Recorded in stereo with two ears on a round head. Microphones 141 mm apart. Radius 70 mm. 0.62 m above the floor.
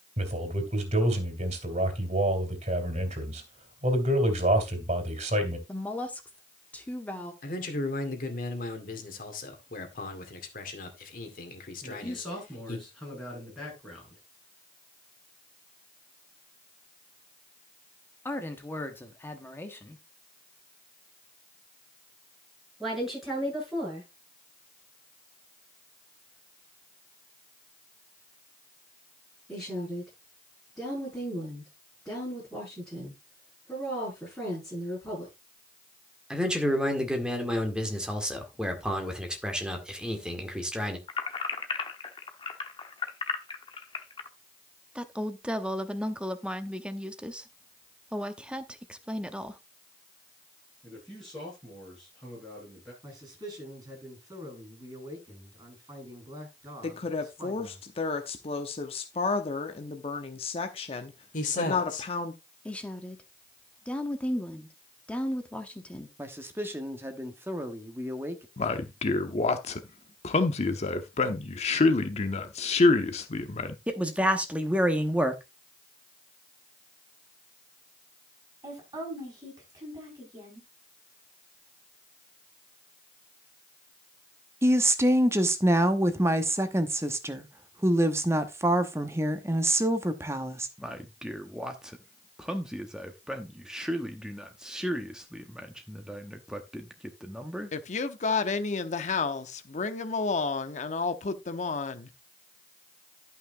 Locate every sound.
0.2 s a man speaking: 45° right (ahead or behind), 3 m
5.7 s a woman speaking: 10° left (ahead or behind), 1.2 m
7.4 s a man speaking: 60° left (ahead or behind), 2 m
11.8 s a man speaking: centre (ahead or behind), 7 m
18.2 s a man speaking: 15° left (ahead or behind), 1.3 m
22.8 s a woman speaking: centre (ahead or behind), 8.5 m
29.5 s a woman speaking: 5° left (ahead or behind), 8.5 m
36.3 s a man speaking: 5° right (ahead or behind), 1.9 m
41.1 s keys jangling: 30° left (ahead or behind), 1.0 m
45.0 s a woman speaking: 5° right (ahead or behind), 0.7 m
50.8 s a man speaking: centre (ahead or behind), 8 m
53.0 s a man speaking: 25° right (ahead or behind), 7.5 m
56.8 s a woman speaking: 40° left (ahead or behind), 0.9 m
61.3 s a woman speaking: 55° left (ahead or behind), 2.5 m
62.6 s a woman speaking: 10° left (ahead or behind), 1.1 m
66.2 s a man speaking: 15° right (ahead or behind), 1.3 m
68.6 s a man speaking: 40° left (ahead or behind), 0.9 m
73.9 s a man speaking: 10° right (ahead or behind), 1.0 m
78.6 s a woman speaking: 25° right (ahead or behind), 5 m
84.6 s a woman speaking: 15° right (ahead or behind), 0.9 m
90.8 s a man speaking: 5° right (ahead or behind), 0.9 m
97.7 s a woman speaking: 45° left (ahead or behind), 0.9 m